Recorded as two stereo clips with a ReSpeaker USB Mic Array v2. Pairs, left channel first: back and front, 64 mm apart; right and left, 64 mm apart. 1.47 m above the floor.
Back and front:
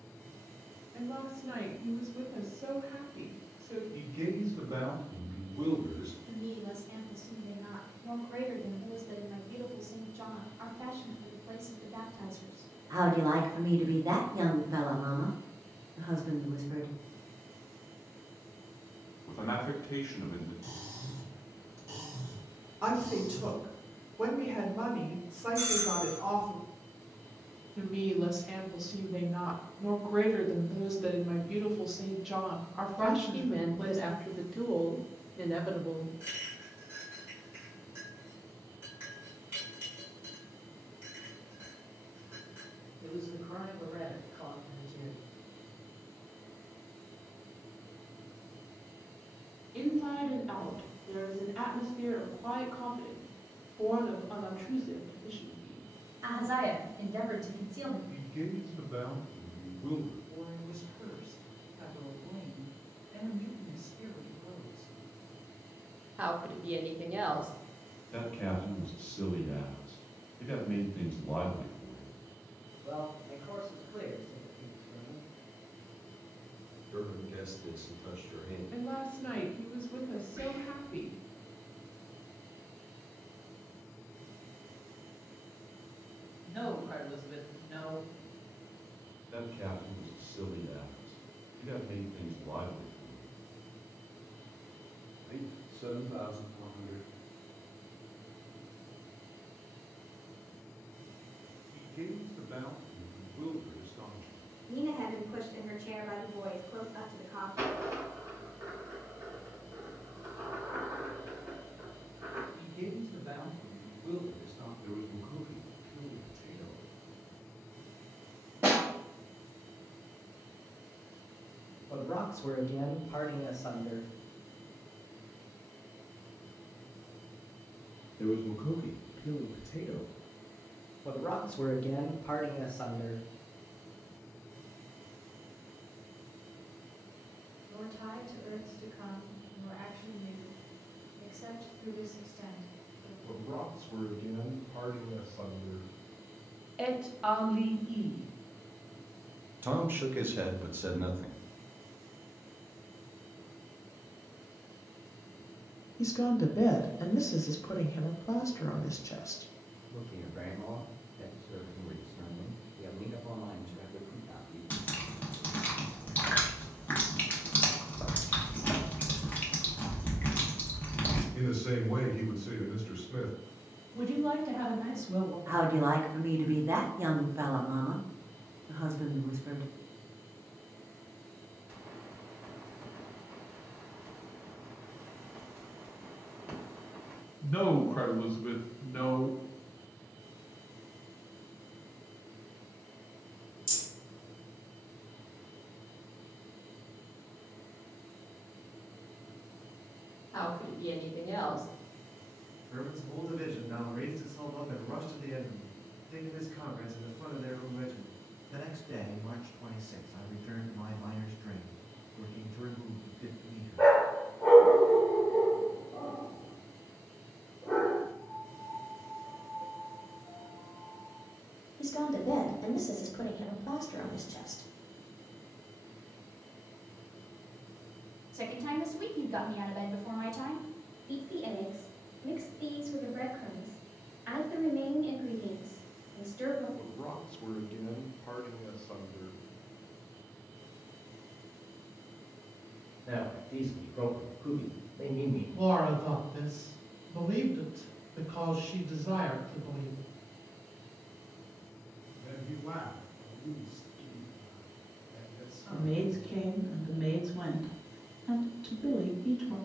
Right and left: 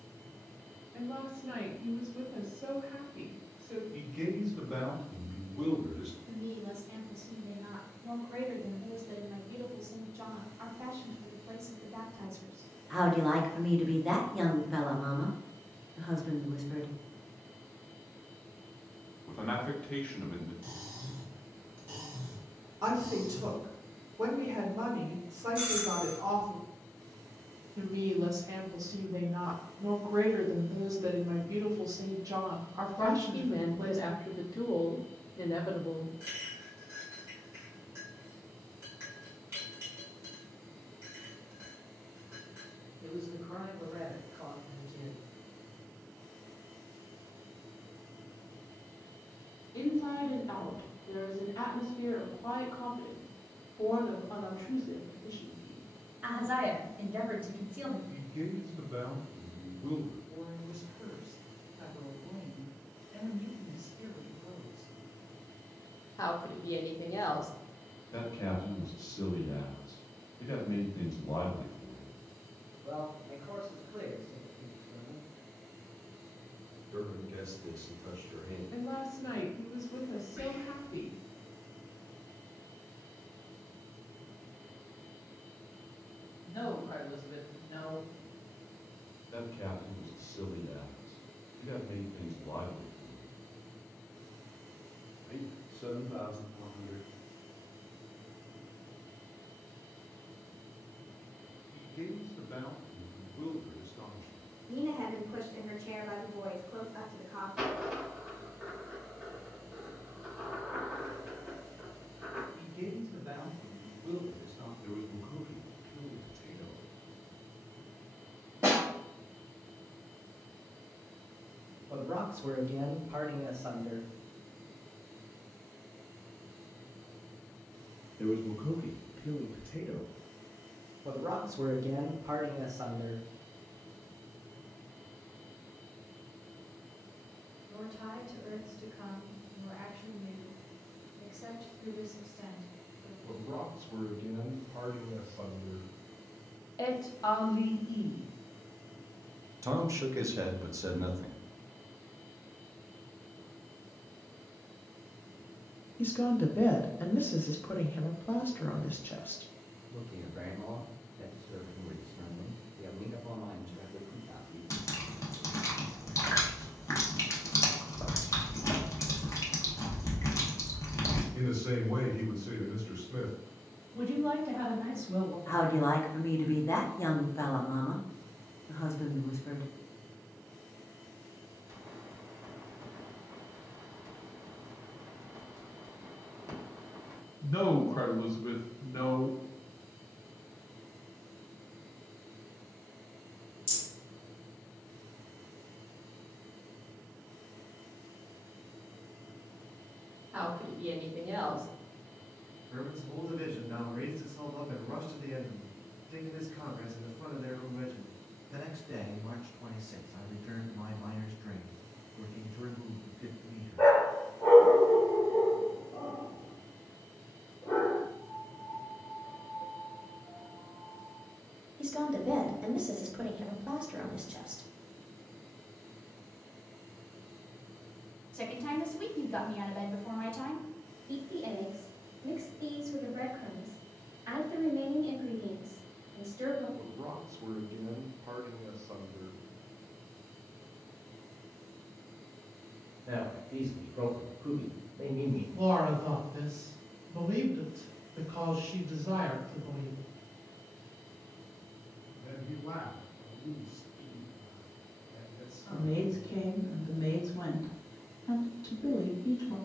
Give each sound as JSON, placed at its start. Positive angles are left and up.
{"t": 0.9, "sound": "a woman speaking", "azimuth_deg": 30, "distance_m": 1.6}
{"t": 3.9, "sound": "a man speaking", "azimuth_deg": 5, "distance_m": 1.3}
{"t": 6.3, "sound": "a woman speaking", "azimuth_deg": 45, "distance_m": 1.2}
{"t": 12.9, "sound": "a woman speaking", "azimuth_deg": 0, "distance_m": 0.8}
{"t": 19.3, "sound": "a man speaking", "azimuth_deg": -160, "distance_m": 0.8}
{"t": 20.6, "sound": "cutlery clinking", "azimuth_deg": 35, "distance_m": 1.4}
{"t": 22.8, "sound": "a woman speaking", "azimuth_deg": 65, "distance_m": 1.3}
{"t": 25.6, "sound": "a doorbell", "azimuth_deg": 20, "distance_m": 1.0}
{"t": 27.8, "sound": "a woman speaking", "azimuth_deg": 80, "distance_m": 0.8}
{"t": 33.0, "sound": "a woman speaking", "azimuth_deg": -90, "distance_m": 0.8}
{"t": 36.2, "sound": "a clink", "azimuth_deg": 45, "distance_m": 1.8}
{"t": 43.0, "sound": "a man speaking", "azimuth_deg": 20, "distance_m": 1.5}
{"t": 49.7, "sound": "a woman speaking", "azimuth_deg": -85, "distance_m": 1.0}
{"t": 56.2, "sound": "a woman speaking", "azimuth_deg": 25, "distance_m": 1.2}
{"t": 58.1, "sound": "a man speaking", "azimuth_deg": 70, "distance_m": 1.8}
{"t": 60.3, "sound": "a woman speaking", "azimuth_deg": 20, "distance_m": 1.6}
{"t": 66.2, "sound": "a woman speaking", "azimuth_deg": -65, "distance_m": 0.6}
{"t": 68.1, "sound": "a man speaking", "azimuth_deg": -110, "distance_m": 1.0}
{"t": 72.8, "sound": "a man speaking", "azimuth_deg": 45, "distance_m": 1.1}
{"t": 76.9, "sound": "a man speaking", "azimuth_deg": 65, "distance_m": 1.7}
{"t": 78.7, "sound": "a woman speaking", "azimuth_deg": -115, "distance_m": 0.8}
{"t": 80.4, "sound": "whispering", "azimuth_deg": 30, "distance_m": 1.4}
{"t": 86.5, "sound": "a man speaking", "azimuth_deg": -90, "distance_m": 1.3}
{"t": 89.3, "sound": "a man speaking", "azimuth_deg": -60, "distance_m": 0.9}
{"t": 95.3, "sound": "a man speaking", "azimuth_deg": -5, "distance_m": 0.8}
{"t": 101.7, "sound": "a man speaking", "azimuth_deg": -50, "distance_m": 0.7}
{"t": 104.7, "sound": "a woman speaking", "azimuth_deg": 50, "distance_m": 2.0}
{"t": 107.6, "sound": "a dropped coin", "azimuth_deg": 20, "distance_m": 1.7}
{"t": 112.5, "sound": "a man speaking", "azimuth_deg": 30, "distance_m": 1.4}
{"t": 114.8, "sound": "a man speaking", "azimuth_deg": -10, "distance_m": 1.1}
{"t": 118.6, "sound": "a snare drum", "azimuth_deg": 50, "distance_m": 1.4}
{"t": 121.9, "sound": "a man speaking", "azimuth_deg": 140, "distance_m": 0.8}
{"t": 128.2, "sound": "a man speaking", "azimuth_deg": -155, "distance_m": 0.6}
{"t": 131.1, "sound": "a man speaking", "azimuth_deg": 115, "distance_m": 0.8}
{"t": 137.7, "sound": "a woman speaking", "azimuth_deg": 15, "distance_m": 1.5}
{"t": 143.2, "sound": "a man speaking", "azimuth_deg": 35, "distance_m": 1.4}
{"t": 146.8, "sound": "a woman speaking", "azimuth_deg": -80, "distance_m": 0.7}
{"t": 149.6, "sound": "a man speaking", "azimuth_deg": 55, "distance_m": 0.5}
{"t": 156.0, "sound": "a woman speaking", "azimuth_deg": -145, "distance_m": 0.6}
{"t": 159.9, "sound": "a man speaking", "azimuth_deg": 70, "distance_m": 1.8}
{"t": 164.7, "sound": "dripping", "azimuth_deg": -120, "distance_m": 0.6}
{"t": 171.3, "sound": "a man speaking", "azimuth_deg": 65, "distance_m": 1.4}
{"t": 173.9, "sound": "a woman speaking", "azimuth_deg": 35, "distance_m": 1.5}
{"t": 175.5, "sound": "a woman speaking", "azimuth_deg": -45, "distance_m": 0.6}
{"t": 181.7, "sound": "a pop", "azimuth_deg": 60, "distance_m": 1.1}
{"t": 187.4, "sound": "a man speaking", "azimuth_deg": -120, "distance_m": 0.8}
{"t": 193.7, "sound": "a rattle", "azimuth_deg": 45, "distance_m": 1.9}
{"t": 200.3, "sound": "a woman speaking", "azimuth_deg": 160, "distance_m": 0.7}
{"t": 202.7, "sound": "a man speaking", "azimuth_deg": 75, "distance_m": 1.7}
{"t": 208.5, "sound": "a man speaking", "azimuth_deg": 45, "distance_m": 1.7}
{"t": 213.8, "sound": "a dog barking", "azimuth_deg": -100, "distance_m": 1.3}
{"t": 218.2, "sound": "a piano", "azimuth_deg": 25, "distance_m": 1.9}
{"t": 221.8, "sound": "a woman speaking", "azimuth_deg": 165, "distance_m": 0.8}
{"t": 228.3, "sound": "a woman speaking", "azimuth_deg": -20, "distance_m": 1.1}
{"t": 231.1, "sound": "a woman speaking", "azimuth_deg": 55, "distance_m": 2.0}
{"t": 236.8, "sound": "a man speaking", "azimuth_deg": 110, "distance_m": 0.5}
{"t": 243.1, "sound": "a man speaking", "azimuth_deg": 70, "distance_m": 1.2}
{"t": 245.5, "sound": "a man speaking", "azimuth_deg": 45, "distance_m": 1.4}
{"t": 252.1, "sound": "a man speaking", "azimuth_deg": -100, "distance_m": 1.1}
{"t": 255.7, "sound": "a woman speaking", "azimuth_deg": -85, "distance_m": 1.2}